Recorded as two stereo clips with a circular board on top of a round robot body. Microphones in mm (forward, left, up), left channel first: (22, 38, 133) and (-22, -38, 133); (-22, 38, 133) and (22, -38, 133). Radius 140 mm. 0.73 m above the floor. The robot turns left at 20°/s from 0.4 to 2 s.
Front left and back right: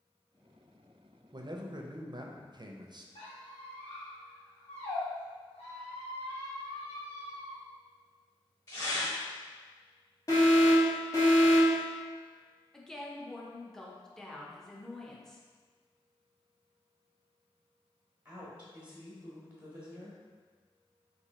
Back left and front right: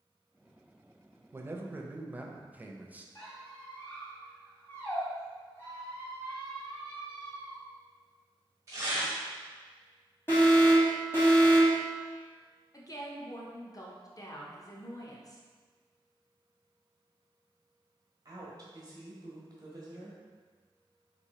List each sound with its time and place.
1.3 s a man speaking: 115° right, 0.6 m; by 3.0 s 130° right, 0.6 m
3.1 s a squeak: 50° left, 1.4 m
8.7 s tearing paper: straight ahead, 1.1 m
10.3 s an alarm: 70° left, 1.9 m
12.7 s a woman speaking: 140° left, 0.8 m
18.2 s a woman speaking: 55° right, 1.3 m